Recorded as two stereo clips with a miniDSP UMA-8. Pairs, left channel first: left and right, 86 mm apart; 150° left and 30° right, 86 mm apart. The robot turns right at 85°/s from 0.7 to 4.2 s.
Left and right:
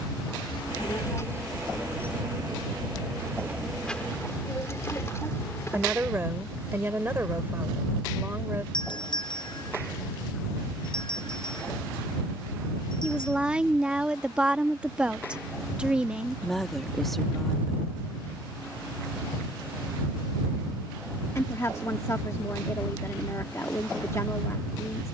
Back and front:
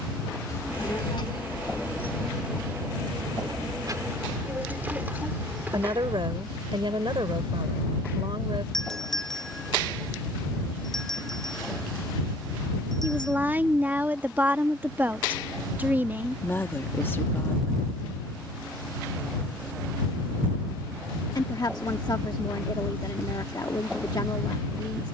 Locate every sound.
0.5 s a child speaking: 100° left; by 6.3 s 35° left
5.7 s a woman speaking: 25° right
8.7 s a doorbell: 65° left
13.0 s a woman speaking: 35° right
16.4 s a woman speaking: 175° left
21.4 s a woman speaking: 135° left